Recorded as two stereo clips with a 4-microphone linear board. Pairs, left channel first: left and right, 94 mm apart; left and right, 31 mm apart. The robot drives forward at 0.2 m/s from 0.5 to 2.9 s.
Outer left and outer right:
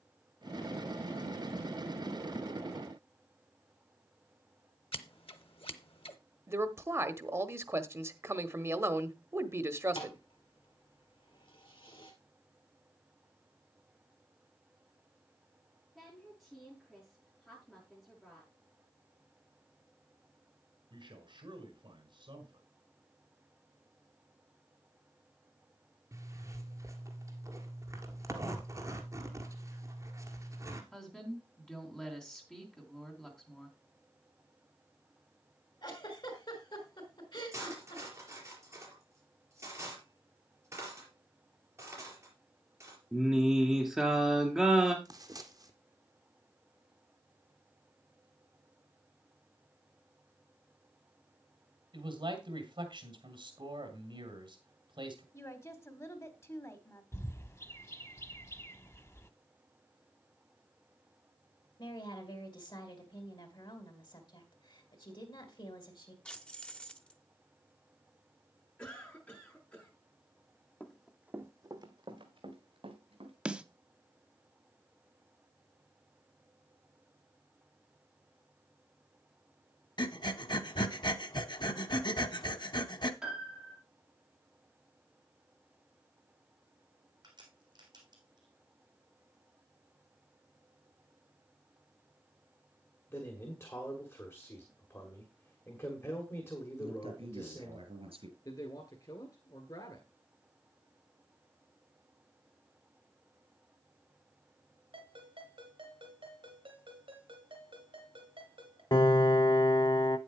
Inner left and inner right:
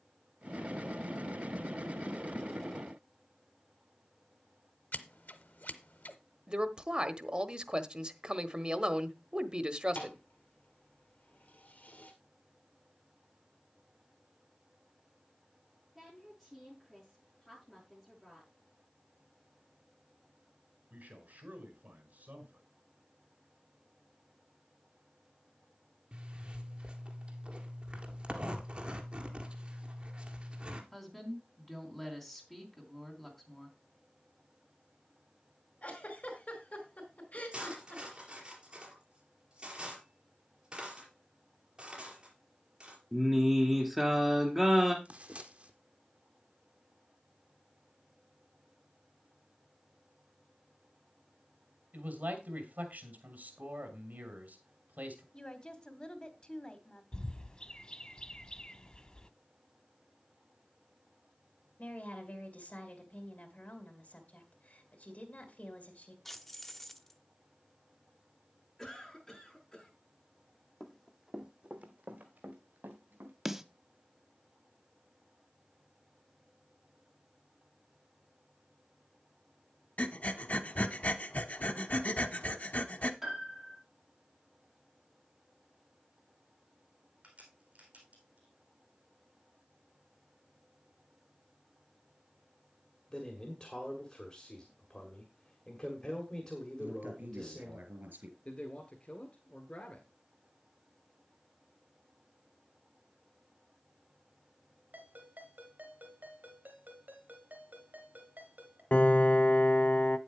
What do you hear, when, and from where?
4.9 s scissors: 75° left (ahead or behind), 0.9 m
6.5 s a man speaking: 30° right (ahead or behind), 0.8 m
9.9 s a thud: 65° left (ahead or behind), 2 m
15.9 s a woman speaking: 5° left (ahead or behind), 7.5 m
20.9 s a man speaking: 55° right (ahead or behind), 5 m
26.1 s a zipper: 35° right (ahead or behind), 1.6 m
30.9 s a woman speaking: 10° left (ahead or behind), 3 m
35.8 s a giggle: 55° left (ahead or behind), 4 m
37.5 s cutlery clinking: 30° right (ahead or behind), 4.5 m
43.1 s singing: centre (ahead or behind), 1.8 m
45.0 s footsteps: 40° right (ahead or behind), 1.1 m
51.9 s a man speaking: 55° right (ahead or behind), 3 m
55.3 s a woman speaking: 30° left (ahead or behind), 1.5 m
57.1 s a bird: 30° left (ahead or behind), 0.6 m
61.8 s a woman speaking: 55° left (ahead or behind), 3 m
66.2 s keys jangling: 10° left (ahead or behind), 0.8 m
68.8 s a cough: 15° left (ahead or behind), 6.5 m
70.8 s running footsteps: 15° left (ahead or behind), 1.2 m; by 73.3 s 75° right (ahead or behind), 3.5 m
73.5 s a snare drum: 10° right (ahead or behind), 0.7 m
80.0 s breathing: 55° left (ahead or behind), 0.7 m
83.2 s a piano: 5° right (ahead or behind), 4.5 m
87.2 s a crack: 50° right (ahead or behind), 3.5 m
93.1 s a man speaking: 25° left (ahead or behind), 1.9 m
96.8 s a man speaking: 75° right (ahead or behind), 3 m
98.5 s a man speaking: 40° left (ahead or behind), 1.9 m
104.9 s a ringtone: 65° right (ahead or behind), 3 m
108.9 s a piano: 50° left (ahead or behind), 0.5 m